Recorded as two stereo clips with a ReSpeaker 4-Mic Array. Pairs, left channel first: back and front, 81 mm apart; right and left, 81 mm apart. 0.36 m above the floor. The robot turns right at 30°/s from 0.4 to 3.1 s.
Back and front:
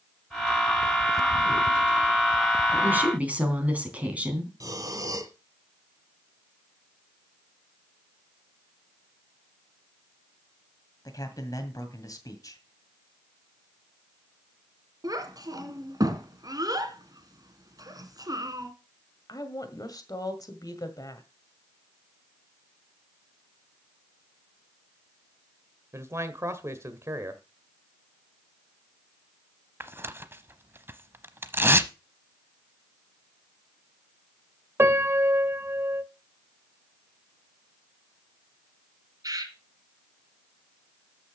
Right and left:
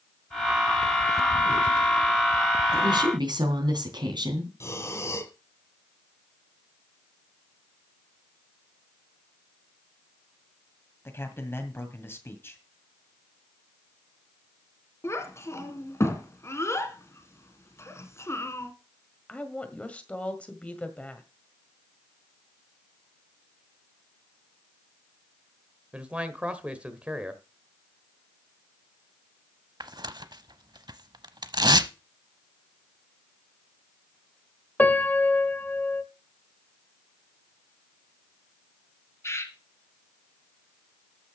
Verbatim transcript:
He should be so on this occasion. The captain then broke into speech. I want your stall to be the best. It is lying crossways to the carrier.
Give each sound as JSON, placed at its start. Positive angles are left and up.
{"t": 2.8, "sound": "a woman speaking", "azimuth_deg": 65, "distance_m": 3.0}
{"t": 4.6, "sound": "breathing", "azimuth_deg": -40, "distance_m": 1.6}
{"t": 11.1, "sound": "a man speaking", "azimuth_deg": -145, "distance_m": 2.0}
{"t": 15.0, "sound": "a child speaking", "azimuth_deg": -35, "distance_m": 2.0}
{"t": 19.3, "sound": "a woman speaking", "azimuth_deg": -160, "distance_m": 1.8}
{"t": 25.9, "sound": "a man speaking", "azimuth_deg": 20, "distance_m": 1.4}
{"t": 29.8, "sound": "tearing paper", "azimuth_deg": 60, "distance_m": 0.7}
{"t": 34.8, "sound": "a piano", "azimuth_deg": -35, "distance_m": 1.3}
{"t": 39.2, "sound": "a bird", "azimuth_deg": -35, "distance_m": 2.5}